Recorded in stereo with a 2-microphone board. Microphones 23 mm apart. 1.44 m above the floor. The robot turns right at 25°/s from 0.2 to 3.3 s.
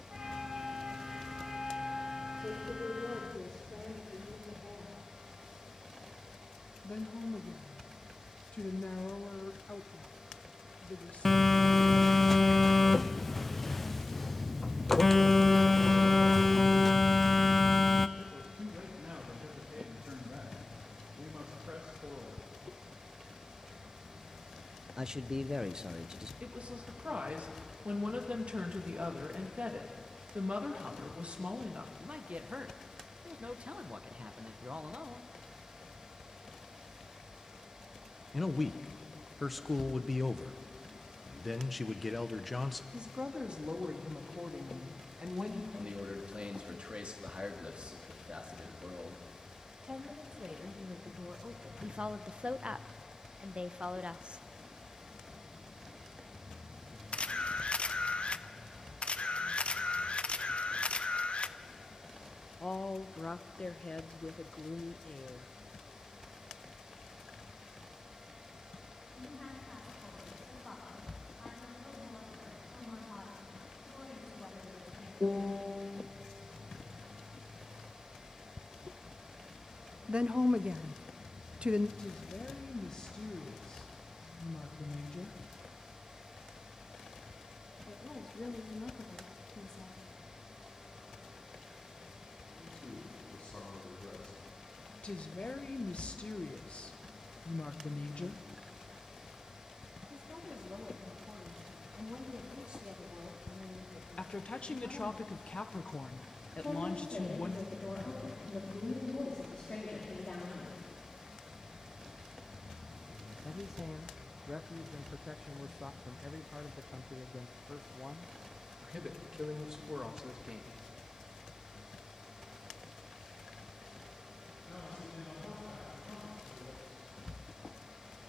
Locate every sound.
0.1 s a flute: 45° right, 7.5 m; by 2.3 s 10° left, 7.5 m
2.4 s a woman speaking: 10° left (ahead or behind), 3 m; by 4.9 s 30° left (ahead or behind), 3 m
6.8 s a woman speaking: 85° left, 1.5 m
11.2 s a phone buzzing: 5° left (ahead or behind), 0.6 m
18.2 s a man speaking: 65° right (ahead or behind), 2.5 m
25.0 s a man speaking: 25° right (ahead or behind), 0.7 m
26.4 s a woman speaking: 75° right (ahead or behind), 2.5 m
32.0 s a man speaking: 70° right (ahead or behind), 1.0 m
38.3 s a man speaking: 5° right (ahead or behind), 1.1 m
42.9 s a woman speaking: 45° right (ahead or behind), 2.5 m
45.7 s a man speaking: 65° right (ahead or behind), 2.5 m
49.8 s a woman speaking: 45° right (ahead or behind), 2 m
51.8 s a woman speaking: 55° right (ahead or behind), 0.7 m
57.1 s a camera shutter: 60° left (ahead or behind), 0.6 m
62.6 s a woman speaking: 50° left (ahead or behind), 0.8 m
69.1 s a woman speaking: 10° left (ahead or behind), 9 m
75.2 s a piano: 20° right (ahead or behind), 2.5 m
80.1 s a woman speaking: 50° right (ahead or behind), 0.5 m
82.0 s a woman speaking: 40° left (ahead or behind), 1.4 m
87.9 s a woman speaking: 30° left (ahead or behind), 2.0 m
92.5 s a man speaking: 60° left (ahead or behind), 10 m
95.0 s a woman speaking: 65° left (ahead or behind), 1.4 m
100.1 s a woman speaking: 60° right (ahead or behind), 3.5 m
104.2 s a woman speaking: 50° left (ahead or behind), 1.1 m
106.6 s a woman speaking: 55° left (ahead or behind), 4 m
113.4 s a man speaking: 10° right (ahead or behind), 0.8 m
118.8 s a man speaking: 30° right (ahead or behind), 2.5 m
124.7 s a man speaking: 70° left (ahead or behind), 8 m